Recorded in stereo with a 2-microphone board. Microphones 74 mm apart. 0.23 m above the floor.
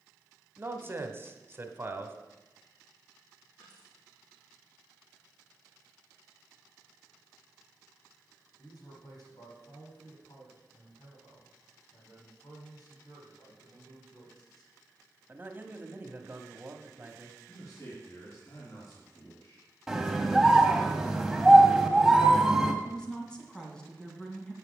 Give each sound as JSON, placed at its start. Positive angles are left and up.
{"t": 0.6, "sound": "a man speaking", "side_deg": -30, "distance_m": 1.1}
{"t": 3.6, "sound": "a dropped coin", "side_deg": 60, "distance_m": 5.5}
{"t": 8.6, "sound": "a man speaking", "side_deg": 70, "distance_m": 6.0}
{"t": 15.3, "sound": "a man speaking", "side_deg": -25, "distance_m": 1.0}
{"t": 17.5, "sound": "a man speaking", "side_deg": 50, "distance_m": 2.5}
{"t": 19.9, "sound": "a scream", "side_deg": -5, "distance_m": 1.4}
{"t": 22.8, "sound": "a woman speaking", "side_deg": 10, "distance_m": 2.0}